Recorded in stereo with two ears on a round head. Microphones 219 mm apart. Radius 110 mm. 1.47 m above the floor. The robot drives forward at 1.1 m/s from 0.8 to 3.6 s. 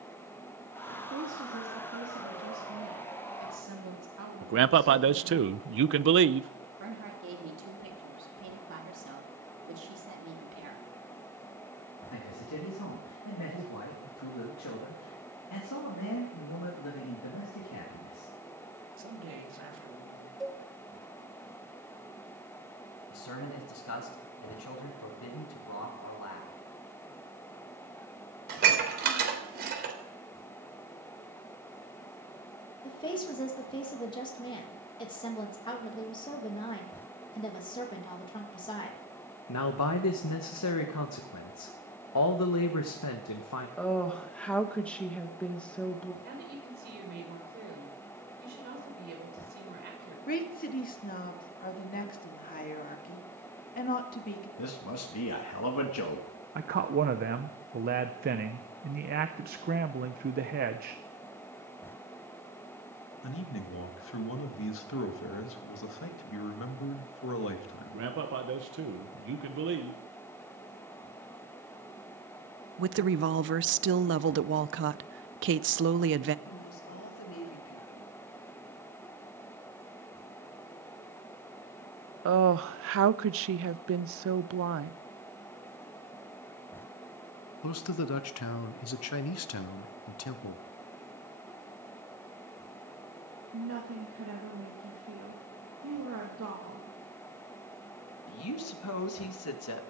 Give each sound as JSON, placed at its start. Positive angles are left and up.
{"t": 0.9, "sound": "a woman speaking", "side_deg": -45, "distance_m": 3.5}
{"t": 4.4, "sound": "a man speaking", "side_deg": -55, "distance_m": 0.6}
{"t": 6.8, "sound": "a woman speaking", "side_deg": -55, "distance_m": 2.5}
{"t": 12.1, "sound": "a man speaking", "side_deg": 75, "distance_m": 3.0}
{"t": 19.0, "sound": "a man speaking", "side_deg": -55, "distance_m": 3.5}
{"t": 20.4, "sound": "a cowbell", "side_deg": 0, "distance_m": 2.0}
{"t": 23.1, "sound": "a man speaking", "side_deg": 80, "distance_m": 6.0}
{"t": 28.5, "sound": "dishes clattering", "side_deg": -45, "distance_m": 3.5}
{"t": 32.8, "sound": "a woman speaking", "side_deg": 20, "distance_m": 2.0}
{"t": 39.5, "sound": "a man speaking", "side_deg": 75, "distance_m": 1.1}
{"t": 43.8, "sound": "a woman speaking", "side_deg": 5, "distance_m": 1.6}
{"t": 46.2, "sound": "a woman speaking", "side_deg": -45, "distance_m": 5.0}
{"t": 50.3, "sound": "a woman speaking", "side_deg": 40, "distance_m": 2.0}
{"t": 54.6, "sound": "a man speaking", "side_deg": 70, "distance_m": 1.7}
{"t": 56.5, "sound": "a man speaking", "side_deg": -40, "distance_m": 0.8}
{"t": 63.2, "sound": "a man speaking", "side_deg": 60, "distance_m": 2.0}
{"t": 67.9, "sound": "a man speaking", "side_deg": -50, "distance_m": 1.1}
{"t": 72.8, "sound": "a woman speaking", "side_deg": -50, "distance_m": 0.6}
{"t": 76.5, "sound": "a woman speaking", "side_deg": 65, "distance_m": 2.5}
{"t": 82.2, "sound": "a woman speaking", "side_deg": -60, "distance_m": 0.6}
{"t": 87.6, "sound": "a man speaking", "side_deg": 70, "distance_m": 0.7}
{"t": 93.5, "sound": "a woman speaking", "side_deg": -60, "distance_m": 2.5}
{"t": 98.3, "sound": "a woman speaking", "side_deg": 70, "distance_m": 1.6}